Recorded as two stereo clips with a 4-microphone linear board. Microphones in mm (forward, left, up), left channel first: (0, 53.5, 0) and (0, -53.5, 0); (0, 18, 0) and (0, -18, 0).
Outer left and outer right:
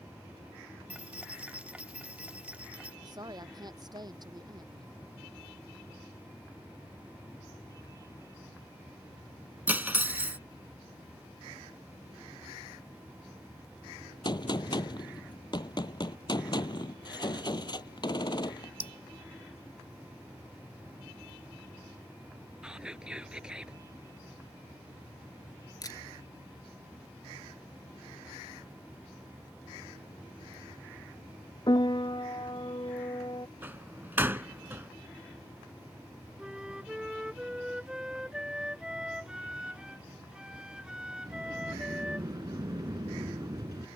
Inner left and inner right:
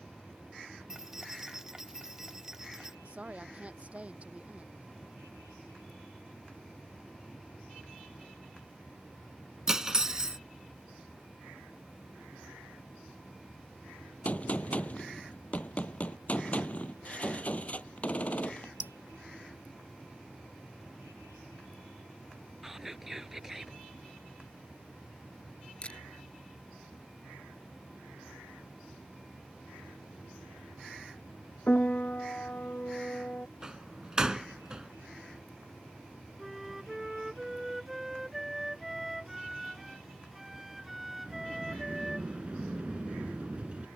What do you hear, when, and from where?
0.9 s keys jangling: 10° right (ahead or behind)
3.0 s a woman speaking: 40° right (ahead or behind)
9.7 s cutlery clinking: 20° right (ahead or behind)
14.2 s a gunshot: 45° left (ahead or behind)
18.8 s dripping: 60° left (ahead or behind)
22.6 s whispering: 10° right (ahead or behind)
25.8 s a camera shutter: 35° left (ahead or behind)
31.7 s a piano: 45° left (ahead or behind)
33.6 s a door slam: 20° right (ahead or behind)
36.4 s a flute: 10° right (ahead or behind)
41.2 s a sliding door: 40° right (ahead or behind)